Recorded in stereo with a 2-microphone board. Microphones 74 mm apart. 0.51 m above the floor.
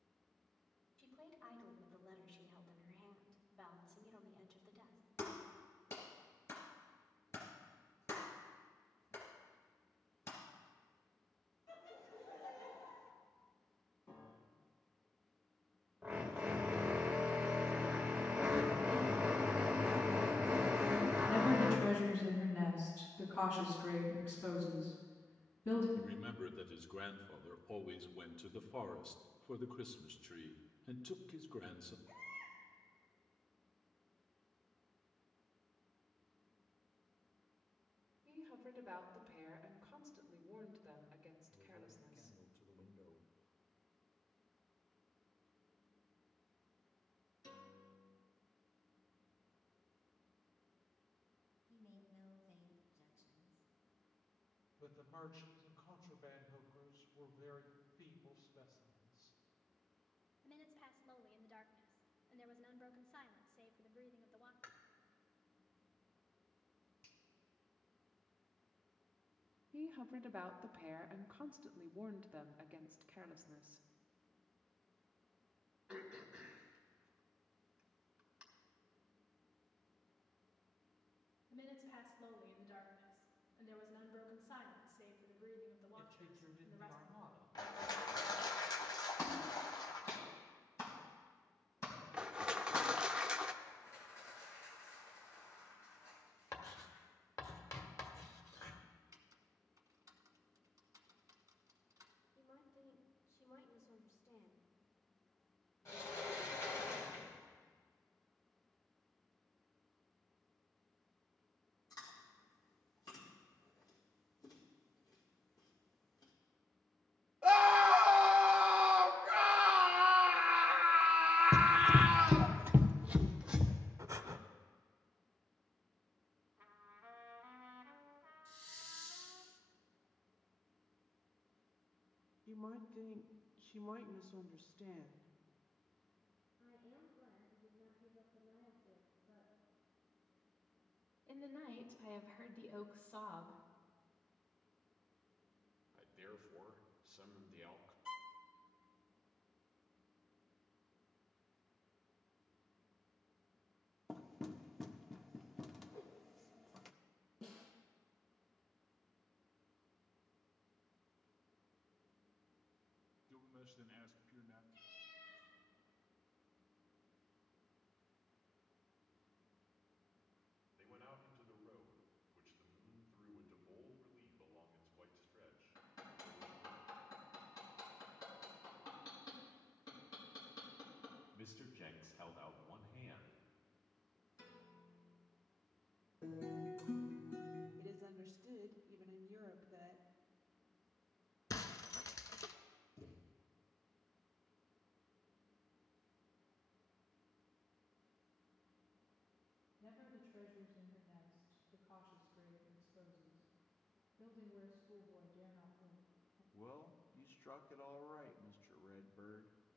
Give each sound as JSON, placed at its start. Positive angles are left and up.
{"t": 1.0, "sound": "a woman speaking", "side_deg": 5, "distance_m": 2.5}
{"t": 5.2, "sound": "a clap", "side_deg": 45, "distance_m": 3.0}
{"t": 11.7, "sound": "laughter", "side_deg": 75, "distance_m": 3.5}
{"t": 14.1, "sound": "a piano", "side_deg": 40, "distance_m": 3.0}
{"t": 16.0, "sound": "a drill", "side_deg": -15, "distance_m": 1.5}
{"t": 21.3, "sound": "a woman speaking", "side_deg": 35, "distance_m": 5.0}
{"t": 26.0, "sound": "a man speaking", "side_deg": 10, "distance_m": 0.9}
{"t": 32.1, "sound": "a baby crying", "side_deg": 20, "distance_m": 3.5}
{"t": 38.2, "sound": "a woman speaking", "side_deg": -5, "distance_m": 2.0}
{"t": 41.5, "sound": "a man speaking", "side_deg": 50, "distance_m": 1.7}
{"t": 47.4, "sound": "a piano", "side_deg": 90, "distance_m": 3.0}
{"t": 51.7, "sound": "a woman speaking", "side_deg": 45, "distance_m": 3.0}
{"t": 54.8, "sound": "a man speaking", "side_deg": 65, "distance_m": 2.0}
{"t": 60.4, "sound": "a woman speaking", "side_deg": 10, "distance_m": 0.8}
{"t": 64.6, "sound": "chewing", "side_deg": 25, "distance_m": 1.0}
{"t": 67.0, "sound": "a finger snap", "side_deg": 35, "distance_m": 1.8}
{"t": 69.7, "sound": "a woman speaking", "side_deg": -20, "distance_m": 0.7}
{"t": 75.9, "sound": "throat clearing", "side_deg": -15, "distance_m": 1.9}
{"t": 81.5, "sound": "a woman speaking", "side_deg": 70, "distance_m": 4.0}
{"t": 86.0, "sound": "a man speaking", "side_deg": 10, "distance_m": 3.5}
{"t": 87.5, "sound": "crushing", "side_deg": 85, "distance_m": 1.2}
{"t": 89.2, "sound": "a clap", "side_deg": 45, "distance_m": 3.0}
{"t": 92.1, "sound": "crushing", "side_deg": -10, "distance_m": 0.6}
{"t": 93.6, "sound": "crushing", "side_deg": 40, "distance_m": 5.5}
{"t": 96.5, "sound": "writing", "side_deg": 50, "distance_m": 1.2}
{"t": 99.1, "sound": "typing on a keyboard", "side_deg": -50, "distance_m": 1.1}
{"t": 102.3, "sound": "a woman speaking", "side_deg": 45, "distance_m": 1.5}
{"t": 105.8, "sound": "a sliding door", "side_deg": 45, "distance_m": 2.5}
{"t": 111.9, "sound": "chewing", "side_deg": 75, "distance_m": 3.0}
{"t": 117.4, "sound": "a scream", "side_deg": -20, "distance_m": 1.5}
{"t": 121.5, "sound": "running footsteps", "side_deg": -55, "distance_m": 0.9}
{"t": 124.0, "sound": "breathing", "side_deg": -50, "distance_m": 0.6}
{"t": 126.6, "sound": "a trumpet", "side_deg": -25, "distance_m": 1.0}
{"t": 128.4, "sound": "a hiss", "side_deg": 30, "distance_m": 1.3}
{"t": 132.5, "sound": "a woman speaking", "side_deg": 20, "distance_m": 0.9}
{"t": 136.6, "sound": "a woman speaking", "side_deg": 40, "distance_m": 5.0}
{"t": 141.3, "sound": "a woman speaking", "side_deg": 20, "distance_m": 1.6}
{"t": 145.9, "sound": "a man speaking", "side_deg": -10, "distance_m": 1.2}
{"t": 148.1, "sound": "a violin", "side_deg": -10, "distance_m": 0.7}
{"t": 154.1, "sound": "knocking", "side_deg": 0, "distance_m": 0.6}
{"t": 155.9, "sound": "a whoosh", "side_deg": 50, "distance_m": 2.0}
{"t": 157.4, "sound": "a snare drum", "side_deg": 10, "distance_m": 4.0}
{"t": 163.3, "sound": "a man speaking", "side_deg": -10, "distance_m": 0.8}
{"t": 164.7, "sound": "a cat meowing", "side_deg": 85, "distance_m": 4.5}
{"t": 170.8, "sound": "a man speaking", "side_deg": 20, "distance_m": 4.0}
{"t": 175.8, "sound": "hammering", "side_deg": 60, "distance_m": 5.0}
{"t": 181.3, "sound": "a man speaking", "side_deg": 35, "distance_m": 2.0}
{"t": 184.4, "sound": "a piano", "side_deg": 55, "distance_m": 3.5}
{"t": 186.2, "sound": "a guitar", "side_deg": 30, "distance_m": 3.5}
{"t": 187.8, "sound": "a woman speaking", "side_deg": -45, "distance_m": 1.2}
{"t": 191.5, "sound": "breaking glass", "side_deg": 60, "distance_m": 0.7}
{"t": 193.0, "sound": "a thud", "side_deg": 55, "distance_m": 5.0}
{"t": 199.8, "sound": "a woman speaking", "side_deg": 50, "distance_m": 3.0}
{"t": 206.5, "sound": "a man speaking", "side_deg": 35, "distance_m": 0.7}